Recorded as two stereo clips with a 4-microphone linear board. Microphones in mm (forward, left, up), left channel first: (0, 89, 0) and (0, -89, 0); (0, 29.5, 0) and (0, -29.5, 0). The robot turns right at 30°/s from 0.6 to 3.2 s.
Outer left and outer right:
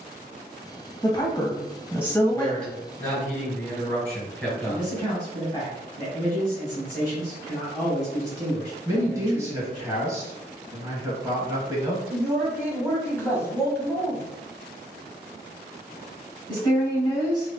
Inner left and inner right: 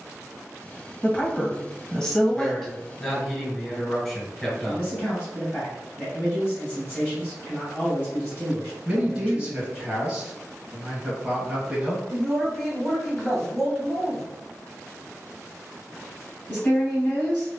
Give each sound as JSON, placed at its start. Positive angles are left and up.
{"t": 1.0, "sound": "a woman speaking", "azimuth_deg": 125, "distance_m": 1.1}
{"t": 2.4, "sound": "a man speaking", "side_deg": 25, "distance_m": 1.8}
{"t": 4.7, "sound": "a man speaking", "side_deg": 20, "distance_m": 1.3}
{"t": 8.8, "sound": "a man speaking", "side_deg": -15, "distance_m": 1.4}
{"t": 12.1, "sound": "a man speaking", "side_deg": 15, "distance_m": 1.5}
{"t": 16.5, "sound": "a woman speaking", "side_deg": 25, "distance_m": 1.8}